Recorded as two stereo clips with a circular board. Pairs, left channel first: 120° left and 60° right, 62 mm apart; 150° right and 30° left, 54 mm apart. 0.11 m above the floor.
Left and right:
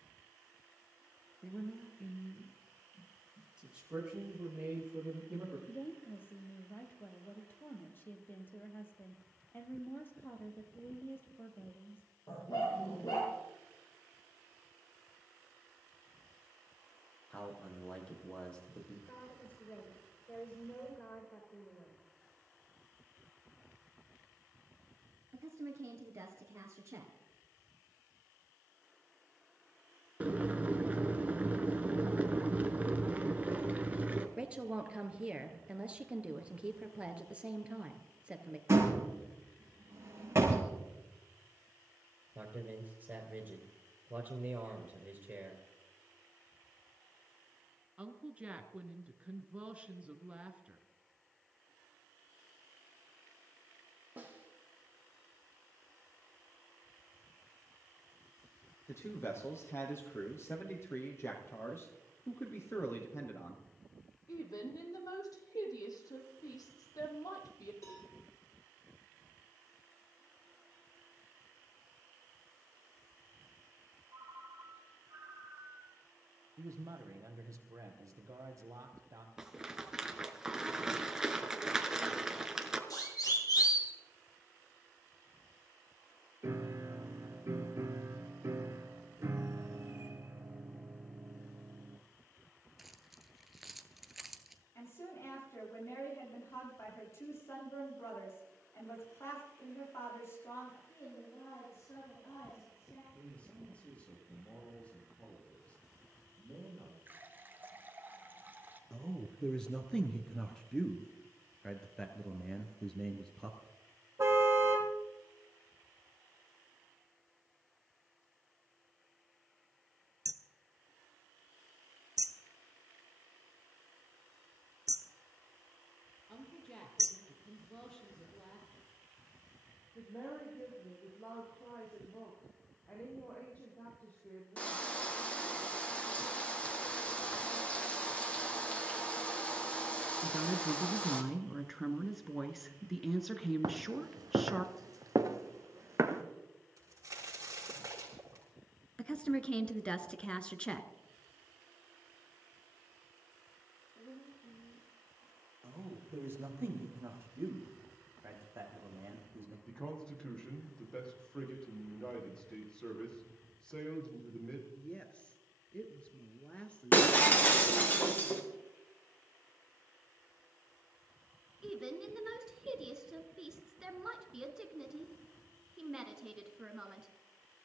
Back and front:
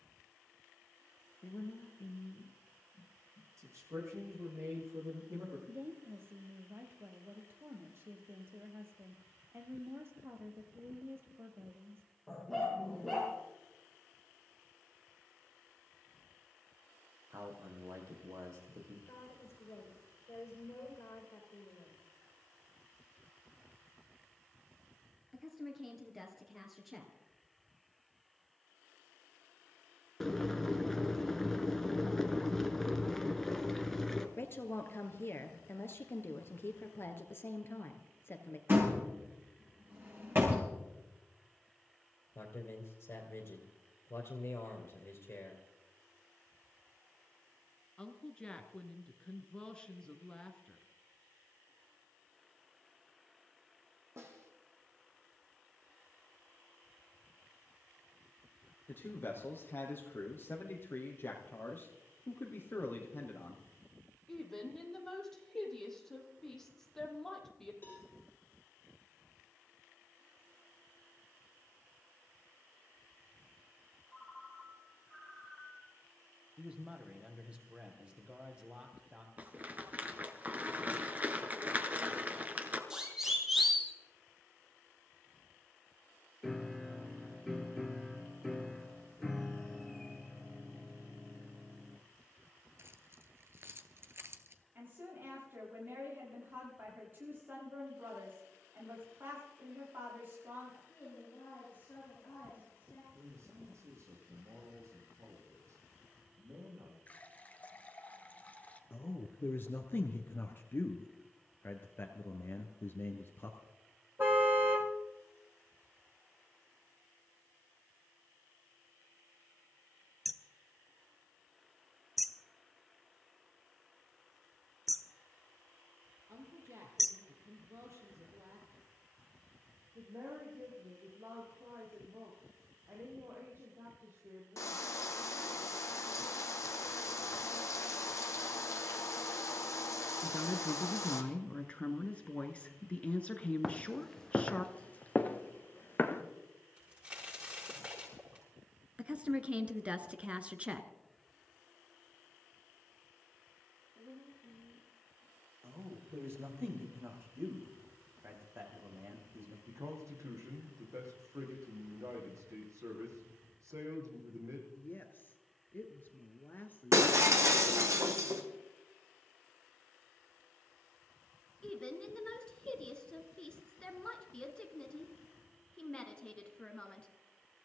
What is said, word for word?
Mm-hmm. Mm, subscriptions were made for the immigrants. Yes, you knew right away what a torment she had been to her husband, and remorse caught her the gloomiest forebodings. How unlike it was to the people. God is great. There is no God but the Lord. A customer came to the desk to cash a check. Rachel won't come here unless she can do it and keep her pledge at the same time, said the McDonald. Doctor Vince sat rigid, clutching the arms of his chair. Uncle Jack went into convulsions of laughter. The two vessels had as crew seventy-three jack tars who could be thoroughly depended on. Even in the most hideous of feasts there might be a... He was muttering under his breath as the guards locked Doctor And soon after, when Mary had been hugged by her two sunburned brothers and was clasped in her father's strong, appealing eyes, startled eyes, sad. In the sciences of the morals and politics, men are... Oh, there is nothing he cannot do, cried the fat little man, whose name was Puff. Uncle Jack went into convulsions of laughter. Did Mary give me with loud cries and hope, and in your ancient baptistry of love? Without a droop of his eye or a tremor in his voice, the answer came short, sharp. A customer came to the desk to cash a check. Oh, there is nothing he cannot do, cried the fat little man, whose name... The Constitution, the best frigate in the United States service, sailed into the mid... Yes, it was molasses. Even in the most hideous of feasts there might be a dignity. He meditated for a moment.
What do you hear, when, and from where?
1.4 s a woman speaking: 165° right, 3 m
3.6 s a man speaking: 15° left, 5.5 m
5.7 s a woman speaking: 70° left, 2 m
12.3 s a dog barking: 120° left, 7.5 m
17.3 s a man speaking: 45° left, 3.5 m
19.1 s a woman speaking: 175° left, 6.5 m
25.3 s a woman speaking: 55° right, 2.5 m
30.2 s boiling: 75° right, 1.2 m
34.4 s a woman speaking: 125° right, 1.7 m
38.7 s a door slam: 15° right, 6 m
42.4 s a man speaking: 120° right, 2.5 m
48.0 s a woman speaking: 100° right, 1.2 m
54.2 s a snare drum: straight ahead, 3.5 m
58.9 s a man speaking: 165° left, 3.5 m
64.3 s a woman speaking: 130° left, 3.5 m
67.8 s a cowbell: 160° left, 8 m
74.1 s a ringtone: 65° right, 1.5 m
76.6 s a man speaking: 35° right, 3 m
79.4 s a rattle: 10° left, 1.6 m
82.9 s a siren: 105° left, 3.5 m; by 83.9 s 125° left, 2.5 m
86.4 s a piano: 65° right, 1.3 m
92.8 s keys jangling: 25° left, 1.1 m
94.8 s a woman speaking: 75° left, 9.5 m
100.9 s a woman speaking: 160° left, 8.5 m
103.1 s a man speaking: 50° left, 5.5 m
107.1 s a running tap: 105° right, 1.1 m
108.9 s a man speaking: 165° right, 1.4 m
114.2 s a car horn: 20° right, 3 m
120.2 s hammering: 60° right, 0.6 m
126.3 s a woman speaking: 45° left, 3 m
129.9 s a woman speaking: 60° left, 3.5 m
134.6 s frying: 170° right, 1.7 m
140.2 s a woman speaking: 150° right, 1.3 m
143.6 s footsteps: 55° right, 0.9 m; by 146.2 s 100° right, 1.9 m
146.8 s a crack: 30° right, 7 m
149.0 s a woman speaking: 65° left, 1.1 m
153.9 s a woman speaking: 70° left, 9 m
155.6 s a man speaking: 10° right, 5 m
159.7 s a man speaking: 45° left, 4.5 m
164.7 s a woman speaking: straight behind, 1.8 m
166.9 s breaking glass: 60° left, 3 m
171.6 s a woman speaking: 120° right, 1.7 m